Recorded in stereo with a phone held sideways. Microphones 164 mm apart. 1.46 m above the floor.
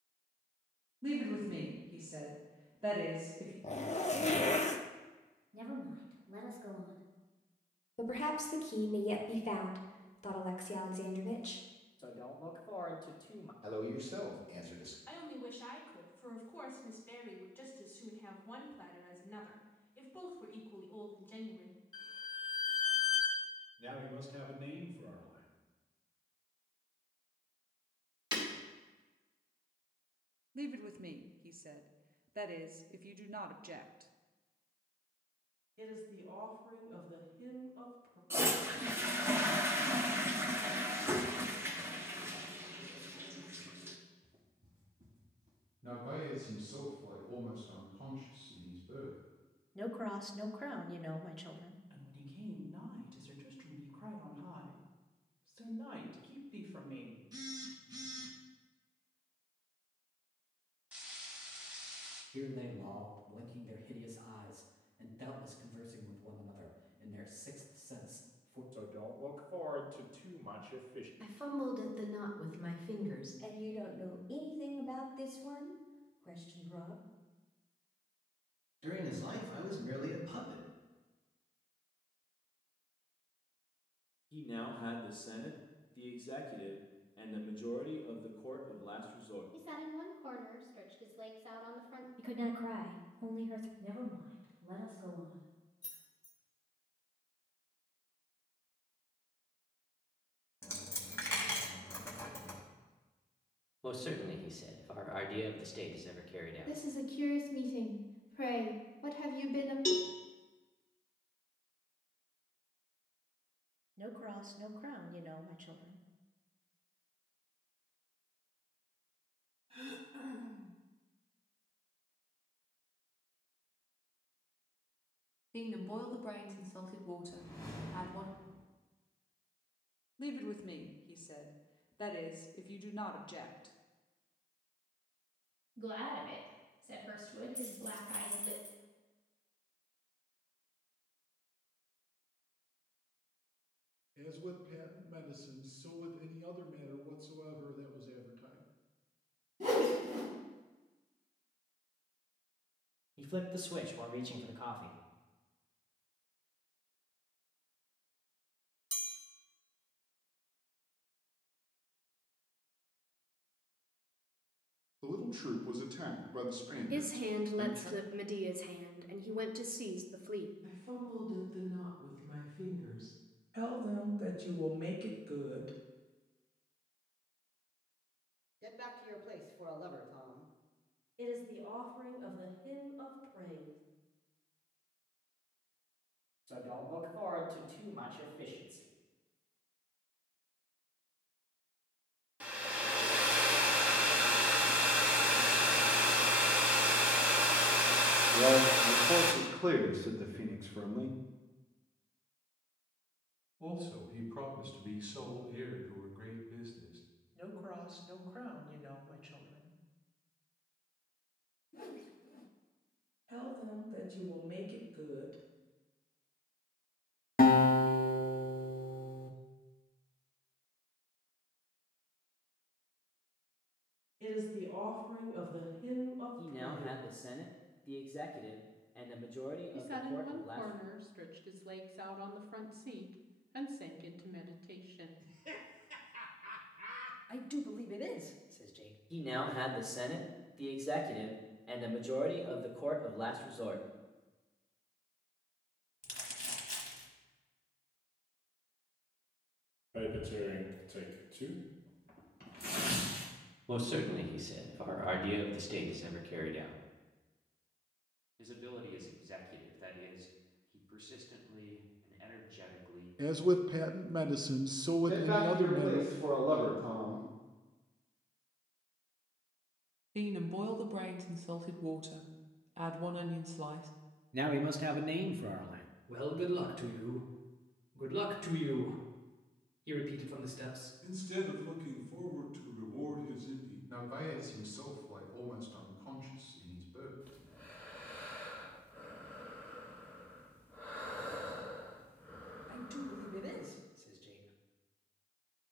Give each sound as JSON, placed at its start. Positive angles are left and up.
{"t": 1.0, "sound": "a woman speaking", "side_deg": -30, "distance_m": 1.4}
{"t": 3.6, "sound": "a zipper", "side_deg": 45, "distance_m": 0.5}
{"t": 5.5, "sound": "a woman speaking", "side_deg": -70, "distance_m": 2.5}
{"t": 8.0, "sound": "a woman speaking", "side_deg": 45, "distance_m": 1.1}
{"t": 12.0, "sound": "a man speaking", "side_deg": 25, "distance_m": 1.2}
{"t": 13.6, "sound": "a man speaking", "side_deg": -35, "distance_m": 2.0}
{"t": 15.1, "sound": "a woman speaking", "side_deg": 10, "distance_m": 1.5}
{"t": 21.9, "sound": "a violin", "side_deg": 25, "distance_m": 1.0}
{"t": 23.8, "sound": "a man speaking", "side_deg": -45, "distance_m": 2.5}
{"t": 28.3, "sound": "breaking glass", "side_deg": -30, "distance_m": 2.0}
{"t": 30.6, "sound": "a woman speaking", "side_deg": -60, "distance_m": 0.5}
{"t": 35.8, "sound": "a woman speaking", "side_deg": -75, "distance_m": 2.5}
{"t": 38.3, "sound": "a toilet flushing", "side_deg": -15, "distance_m": 0.6}
{"t": 44.2, "sound": "footsteps", "side_deg": -60, "distance_m": 3.0}
{"t": 45.8, "sound": "a man speaking", "side_deg": -80, "distance_m": 2.5}
{"t": 49.8, "sound": "a woman speaking", "side_deg": 0, "distance_m": 1.0}
{"t": 51.9, "sound": "a woman speaking", "side_deg": -30, "distance_m": 1.5}
{"t": 57.3, "sound": "a phone buzzing", "side_deg": -25, "distance_m": 0.8}
{"t": 60.9, "sound": "frying", "side_deg": -10, "distance_m": 1.7}
{"t": 62.3, "sound": "a man speaking", "side_deg": -80, "distance_m": 3.0}
{"t": 68.7, "sound": "a man speaking", "side_deg": -55, "distance_m": 1.7}
{"t": 71.2, "sound": "a woman speaking", "side_deg": -10, "distance_m": 1.6}
{"t": 73.4, "sound": "a woman speaking", "side_deg": 10, "distance_m": 2.0}
{"t": 78.8, "sound": "a man speaking", "side_deg": -60, "distance_m": 3.5}
{"t": 84.3, "sound": "a man speaking", "side_deg": 30, "distance_m": 1.0}
{"t": 89.5, "sound": "a woman speaking", "side_deg": -40, "distance_m": 2.5}
{"t": 92.2, "sound": "a woman speaking", "side_deg": -40, "distance_m": 1.4}
{"t": 93.8, "sound": "a woman speaking", "side_deg": -50, "distance_m": 1.7}
{"t": 95.8, "sound": "keys jangling", "side_deg": 45, "distance_m": 1.1}
{"t": 100.6, "sound": "a dropped coin", "side_deg": 15, "distance_m": 1.0}
{"t": 103.8, "sound": "a man speaking", "side_deg": 0, "distance_m": 1.4}
{"t": 106.7, "sound": "a woman speaking", "side_deg": 65, "distance_m": 1.1}
{"t": 109.8, "sound": "a cowbell", "side_deg": 50, "distance_m": 0.9}
{"t": 114.0, "sound": "a woman speaking", "side_deg": -55, "distance_m": 0.8}
{"t": 119.7, "sound": "throat clearing", "side_deg": -35, "distance_m": 1.1}
{"t": 125.5, "sound": "a woman speaking", "side_deg": 15, "distance_m": 1.2}
{"t": 127.3, "sound": "a whoosh", "side_deg": 25, "distance_m": 1.6}
{"t": 130.2, "sound": "a woman speaking", "side_deg": 30, "distance_m": 0.8}
{"t": 135.8, "sound": "a woman speaking", "side_deg": -80, "distance_m": 2.5}
{"t": 137.6, "sound": "keys jangling", "side_deg": -45, "distance_m": 1.1}
{"t": 144.2, "sound": "a man speaking", "side_deg": -65, "distance_m": 1.5}
{"t": 149.6, "sound": "a whoosh", "side_deg": -50, "distance_m": 2.0}
{"t": 153.2, "sound": "a man speaking", "side_deg": -30, "distance_m": 1.3}
{"t": 158.9, "sound": "a chime", "side_deg": -25, "distance_m": 1.3}
{"t": 165.0, "sound": "a man speaking", "side_deg": -30, "distance_m": 1.2}
{"t": 166.9, "sound": "a woman speaking", "side_deg": -60, "distance_m": 0.7}
{"t": 170.6, "sound": "a woman speaking", "side_deg": -65, "distance_m": 2.5}
{"t": 173.5, "sound": "a woman speaking", "side_deg": -75, "distance_m": 1.5}
{"t": 178.6, "sound": "a man speaking", "side_deg": -70, "distance_m": 1.3}
{"t": 181.2, "sound": "a woman speaking", "side_deg": -70, "distance_m": 2.0}
{"t": 186.5, "sound": "a man speaking", "side_deg": -60, "distance_m": 3.5}
{"t": 192.4, "sound": "a hair dryer", "side_deg": -10, "distance_m": 0.9}
{"t": 198.3, "sound": "a man speaking", "side_deg": -20, "distance_m": 1.2}
{"t": 203.6, "sound": "a man speaking", "side_deg": -10, "distance_m": 2.0}
{"t": 207.3, "sound": "a woman speaking", "side_deg": -5, "distance_m": 1.7}
{"t": 211.7, "sound": "a whoosh", "side_deg": 60, "distance_m": 0.7}
{"t": 213.3, "sound": "a woman speaking", "side_deg": -70, "distance_m": 2.5}
{"t": 217.4, "sound": "a guitar", "side_deg": 60, "distance_m": 0.7}
{"t": 224.2, "sound": "a woman speaking", "side_deg": -55, "distance_m": 3.0}
{"t": 226.4, "sound": "a man speaking", "side_deg": 10, "distance_m": 0.7}
{"t": 229.7, "sound": "a woman speaking", "side_deg": -75, "distance_m": 0.9}
{"t": 235.2, "sound": "laughter", "side_deg": -55, "distance_m": 1.1}
{"t": 237.3, "sound": "a man speaking", "side_deg": 10, "distance_m": 1.0}
{"t": 239.1, "sound": "a man speaking", "side_deg": -5, "distance_m": 1.5}
{"t": 246.0, "sound": "crumpling", "side_deg": 45, "distance_m": 1.3}
{"t": 249.9, "sound": "tearing paper", "side_deg": -75, "distance_m": 1.9}
{"t": 253.7, "sound": "a man speaking", "side_deg": -45, "distance_m": 1.3}
{"t": 258.4, "sound": "a man speaking", "side_deg": -25, "distance_m": 1.6}
{"t": 263.2, "sound": "a man speaking", "side_deg": -25, "distance_m": 0.5}
{"t": 265.1, "sound": "a man speaking", "side_deg": -55, "distance_m": 2.0}
{"t": 270.1, "sound": "a woman speaking", "side_deg": -40, "distance_m": 0.8}
{"t": 274.3, "sound": "a man speaking", "side_deg": -65, "distance_m": 0.7}
{"t": 276.1, "sound": "a man speaking", "side_deg": -85, "distance_m": 1.8}
{"t": 281.0, "sound": "a man speaking", "side_deg": -60, "distance_m": 3.0}
{"t": 283.9, "sound": "a man speaking", "side_deg": -15, "distance_m": 2.5}
{"t": 287.2, "sound": "breathing", "side_deg": 10, "distance_m": 1.5}
{"t": 292.7, "sound": "a man speaking", "side_deg": -75, "distance_m": 1.7}